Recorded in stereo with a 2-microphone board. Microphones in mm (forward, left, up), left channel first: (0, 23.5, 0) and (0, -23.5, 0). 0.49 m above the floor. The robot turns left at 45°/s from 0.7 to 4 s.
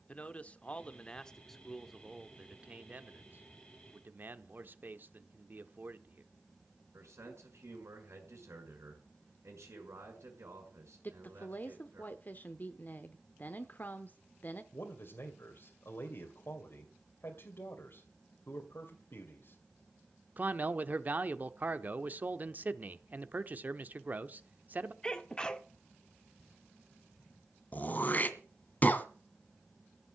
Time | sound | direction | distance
0.1 | a man speaking | 50° left | 1.0 m
6.9 | a man speaking | 70° right (ahead or behind) | 6 m
11.0 | a woman speaking | 40° left (ahead or behind) | 1.0 m
14.7 | a man speaking | 60° left (ahead or behind) | 2.5 m
20.4 | a man speaking | 35° right (ahead or behind) | 0.9 m
25.0 | a sneeze | 20° left (ahead or behind) | 1.1 m
27.7 | throat clearing | 35° left (ahead or behind) | 1.7 m